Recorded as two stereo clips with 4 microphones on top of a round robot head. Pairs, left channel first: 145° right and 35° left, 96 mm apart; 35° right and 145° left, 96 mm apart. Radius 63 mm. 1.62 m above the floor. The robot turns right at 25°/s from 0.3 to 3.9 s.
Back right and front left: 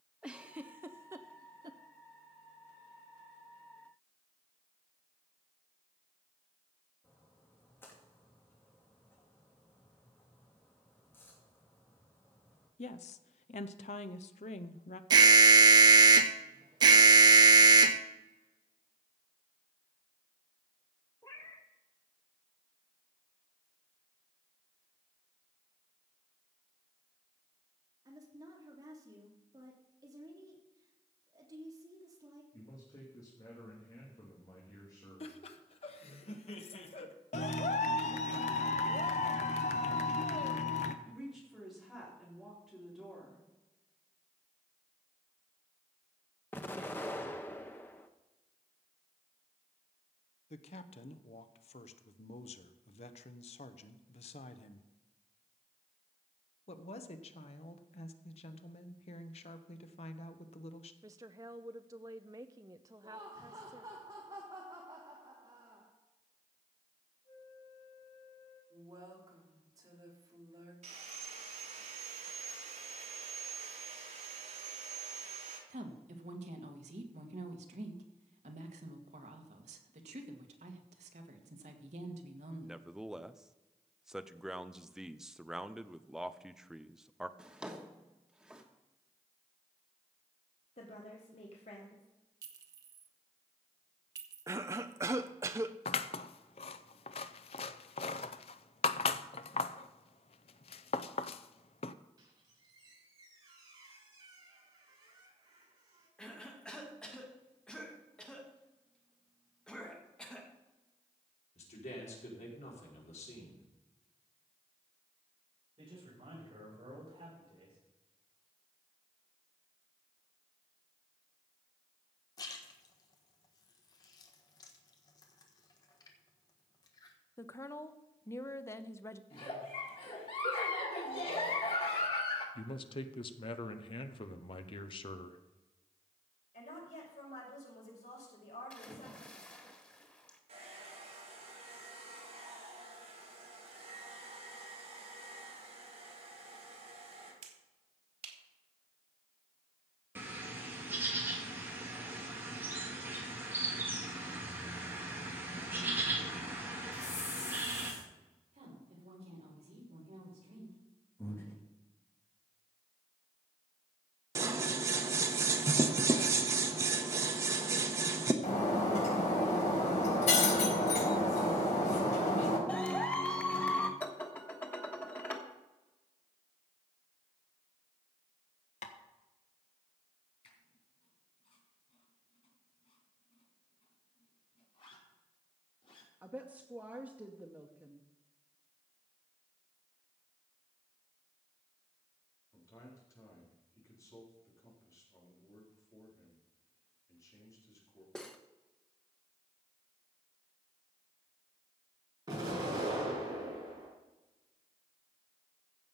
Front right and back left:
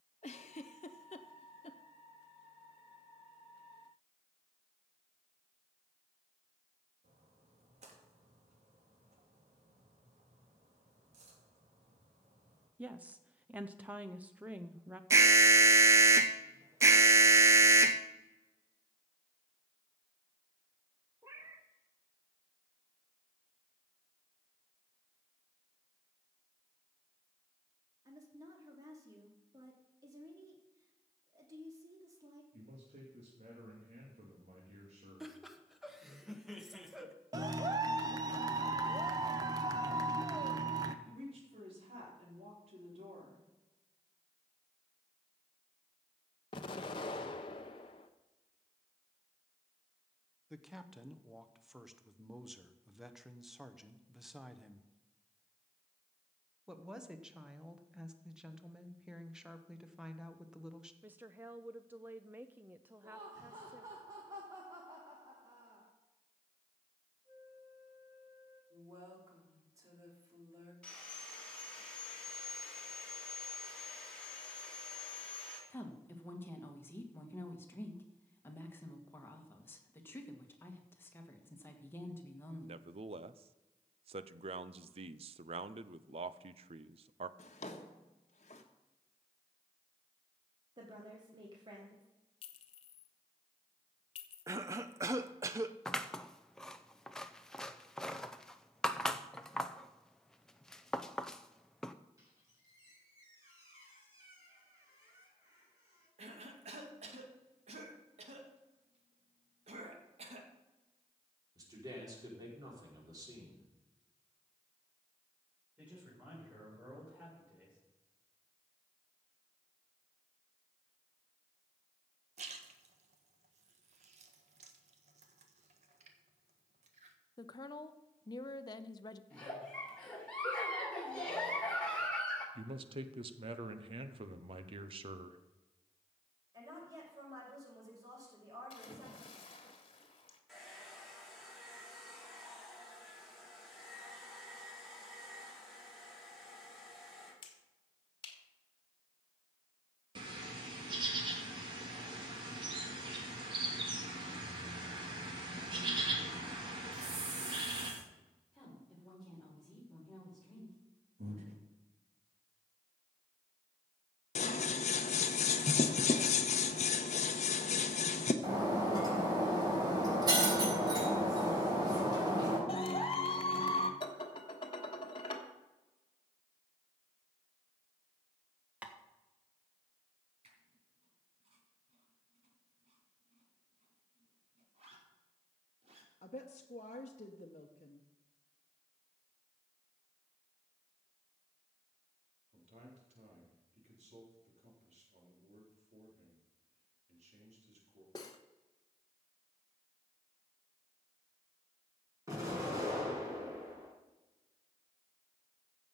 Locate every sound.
0.2 s a giggle: 45° right, 0.5 m; by 1.8 s 10° right, 0.5 m
7.0 s a splash: 145° left, 2.5 m
12.8 s a woman speaking: 135° right, 0.6 m
15.1 s an alarm: 85° left, 0.8 m
21.2 s a cat meowing: 175° right, 0.8 m
28.1 s a woman speaking: 90° left, 3 m
32.5 s a man speaking: 160° left, 2.5 m
35.2 s laughter: 125° right, 1.5 m
37.3 s a clap: 160° right, 0.9 m
41.0 s a woman speaking: 120° left, 4.5 m
46.5 s an explosion: 75° right, 0.8 m
50.5 s a man speaking: 125° right, 0.9 m
56.7 s a woman speaking: 130° right, 1.1 m
61.0 s a woman speaking: 80° left, 0.5 m
63.0 s laughter: 90° left, 1.3 m
67.2 s a flute: 175° right, 4.5 m
68.7 s a woman speaking: 90° left, 4.5 m
70.8 s sawing: 45° left, 3 m
75.7 s a woman speaking: 35° left, 1.8 m
82.6 s a man speaking: 120° left, 0.6 m
87.4 s a drawer: 50° right, 1.2 m
90.8 s a woman speaking: 165° right, 1.6 m
92.4 s a clink: 10° right, 0.8 m
94.5 s a cough: 90° left, 0.6 m
95.8 s scissors: 120° right, 0.5 m
102.2 s a squeak: 90° left, 8 m
106.2 s a cough: 130° left, 2.5 m
111.5 s a man speaking: 160° right, 4.5 m
115.8 s a man speaking: 70° left, 8 m
122.4 s a splash: 160° left, 1.4 m
127.4 s a woman speaking: 85° right, 0.7 m
129.3 s a giggle: 110° right, 2 m
132.6 s a man speaking: straight behind, 1.0 m
136.5 s a woman speaking: 155° right, 6 m
138.7 s a splash: 70° right, 1.6 m
140.5 s a hair dryer: 60° left, 4.5 m
147.4 s a finger snap: 10° left, 1.8 m
150.2 s a bird: 105° left, 3 m
156.9 s a hiss: 160° left, 3 m
158.5 s a woman speaking: 55° left, 6.5 m
161.2 s breathing: 145° left, 2.5 m
164.3 s scissors: 25° right, 0.9 m
168.4 s breaking glass: 160° right, 4.5 m
172.7 s a clap: 70° right, 1.5 m
174.0 s dishes clattering: 75° right, 1.3 m
178.8 s tapping: 135° right, 1.4 m
180.4 s a squeak: 175° left, 3.5 m
184.7 s a zipper: 175° left, 3 m
186.2 s a woman speaking: 40° right, 0.9 m
192.5 s a man speaking: 155° left, 4 m
198.2 s cutlery clinking: 65° right, 0.8 m
202.3 s an explosion: 85° left, 6.5 m